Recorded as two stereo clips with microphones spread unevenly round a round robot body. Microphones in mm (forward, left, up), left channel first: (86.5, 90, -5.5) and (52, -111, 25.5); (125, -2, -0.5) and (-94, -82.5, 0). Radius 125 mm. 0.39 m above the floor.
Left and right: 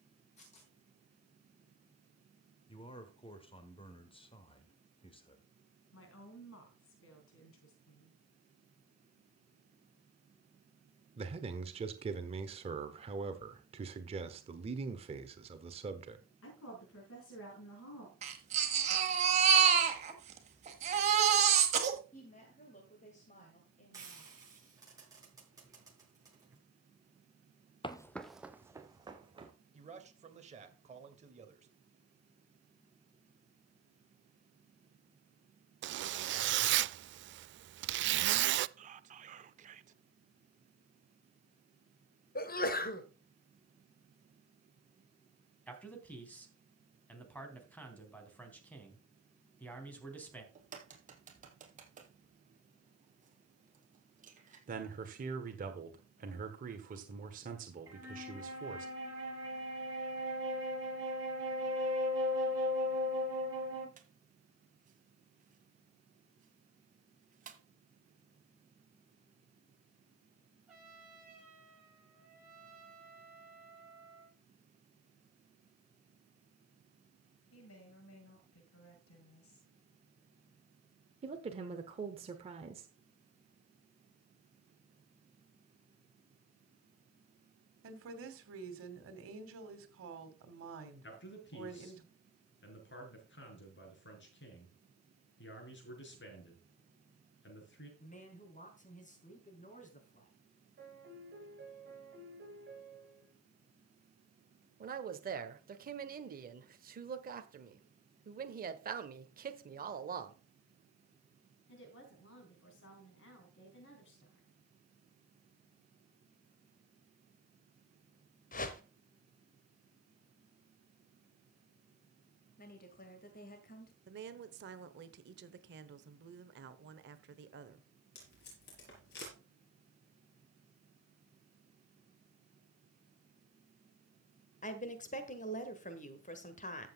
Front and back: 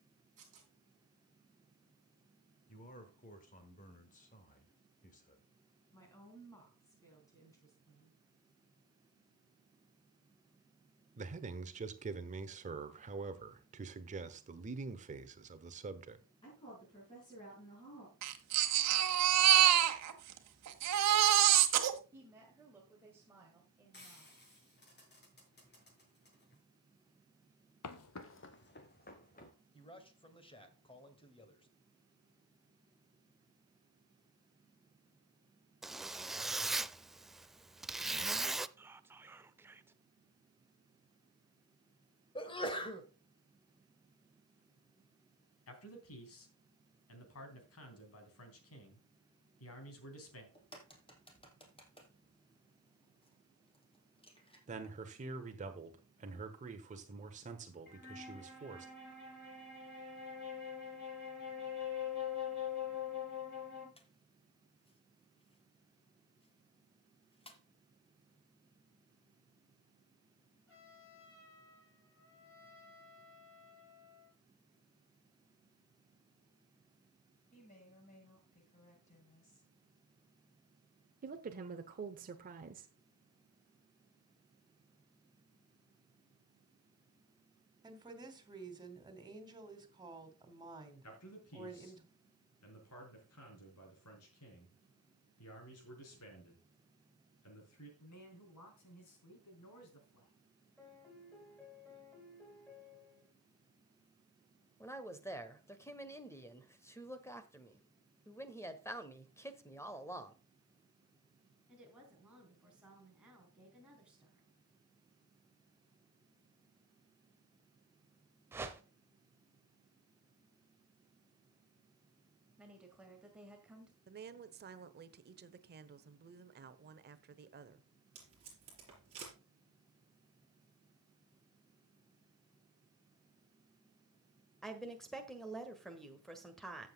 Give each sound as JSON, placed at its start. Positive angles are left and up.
{"t": 0.4, "sound": "tearing paper", "azimuth_deg": 140, "distance_m": 4.0}
{"t": 2.7, "sound": "a man speaking", "azimuth_deg": 55, "distance_m": 1.6}
{"t": 5.9, "sound": "a woman speaking", "azimuth_deg": 100, "distance_m": 3.5}
{"t": 11.2, "sound": "a man speaking", "azimuth_deg": -150, "distance_m": 1.1}
{"t": 16.4, "sound": "a woman speaking", "azimuth_deg": 90, "distance_m": 4.5}
{"t": 18.2, "sound": "a baby crying", "azimuth_deg": -165, "distance_m": 1.5}
{"t": 22.1, "sound": "a woman speaking", "azimuth_deg": 120, "distance_m": 2.0}
{"t": 23.9, "sound": "frying", "azimuth_deg": -25, "distance_m": 7.5}
{"t": 27.8, "sound": "footsteps", "azimuth_deg": 10, "distance_m": 0.9}
{"t": 29.7, "sound": "a man speaking", "azimuth_deg": -45, "distance_m": 2.5}
{"t": 35.8, "sound": "a zipper", "azimuth_deg": -70, "distance_m": 0.5}
{"t": 38.8, "sound": "whispering", "azimuth_deg": -90, "distance_m": 0.8}
{"t": 42.4, "sound": "a sneeze", "azimuth_deg": 85, "distance_m": 1.4}
{"t": 45.7, "sound": "a man speaking", "azimuth_deg": 0, "distance_m": 3.5}
{"t": 50.5, "sound": "a crack", "azimuth_deg": -45, "distance_m": 3.0}
{"t": 54.7, "sound": "a man speaking", "azimuth_deg": -130, "distance_m": 1.4}
{"t": 57.9, "sound": "a flute", "azimuth_deg": -25, "distance_m": 8.5}
{"t": 64.0, "sound": "a squeak", "azimuth_deg": -45, "distance_m": 1.9}
{"t": 70.7, "sound": "a trumpet", "azimuth_deg": -15, "distance_m": 8.0}
{"t": 77.5, "sound": "a woman speaking", "azimuth_deg": 85, "distance_m": 7.5}
{"t": 81.2, "sound": "a woman speaking", "azimuth_deg": -155, "distance_m": 1.0}
{"t": 87.8, "sound": "a woman speaking", "azimuth_deg": -90, "distance_m": 3.0}
{"t": 91.0, "sound": "a man speaking", "azimuth_deg": 55, "distance_m": 5.0}
{"t": 98.0, "sound": "a man speaking", "azimuth_deg": 30, "distance_m": 4.5}
{"t": 100.8, "sound": "a piano", "azimuth_deg": -60, "distance_m": 7.5}
{"t": 104.8, "sound": "a man speaking", "azimuth_deg": -55, "distance_m": 1.2}
{"t": 111.7, "sound": "a woman speaking", "azimuth_deg": 115, "distance_m": 4.0}
{"t": 118.5, "sound": "a whoosh", "azimuth_deg": 120, "distance_m": 0.8}
{"t": 122.6, "sound": "a woman speaking", "azimuth_deg": 115, "distance_m": 1.6}
{"t": 124.1, "sound": "a woman speaking", "azimuth_deg": -130, "distance_m": 1.1}
{"t": 128.2, "sound": "tape being pulled", "azimuth_deg": 130, "distance_m": 5.0}
{"t": 134.6, "sound": "a woman speaking", "azimuth_deg": 110, "distance_m": 1.4}